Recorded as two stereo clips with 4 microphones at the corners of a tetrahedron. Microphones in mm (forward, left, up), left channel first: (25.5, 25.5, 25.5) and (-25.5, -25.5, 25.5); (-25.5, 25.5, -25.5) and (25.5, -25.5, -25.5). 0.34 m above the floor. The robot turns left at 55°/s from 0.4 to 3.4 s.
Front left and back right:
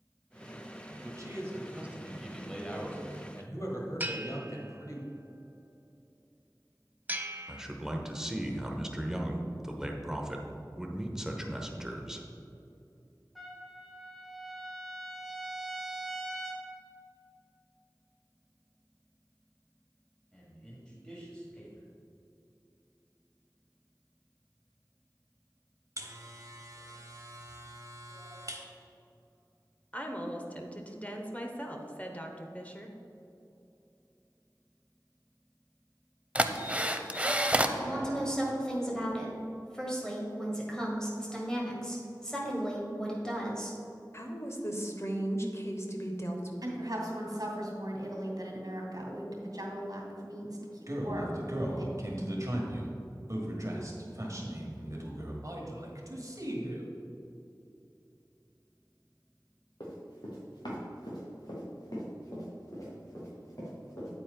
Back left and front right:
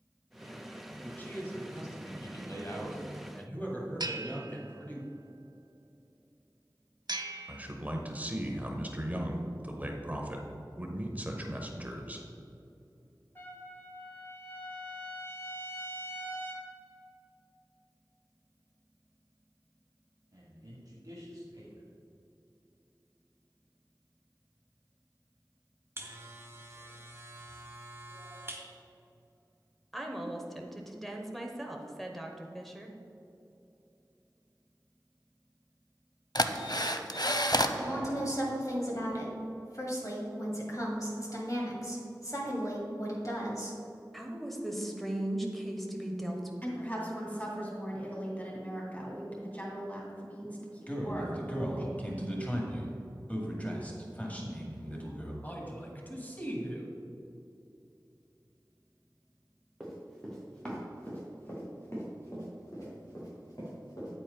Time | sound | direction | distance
1.0 | a man speaking | 155° right | 1.7 m
4.0 | a bell | 70° right | 0.5 m
7.5 | a man speaking | 60° right | 0.8 m
13.3 | a trumpet | 135° left | 1.2 m
20.3 | a man speaking | 30° right | 1.8 m
26.0 | a buzzer | 95° right | 1.1 m
29.9 | a woman speaking | 50° left | 0.8 m
36.4 | a drill | 155° left | 0.5 m
37.8 | a woman speaking | 125° left | 1.9 m
44.1 | a woman speaking | 50° left | 1.1 m
46.6 | a woman speaking | 160° right | 2.5 m
50.9 | a man speaking | 160° right | 1.6 m
55.4 | a man speaking | 165° right | 1.5 m
59.8 | running footsteps | 40° left | 2.5 m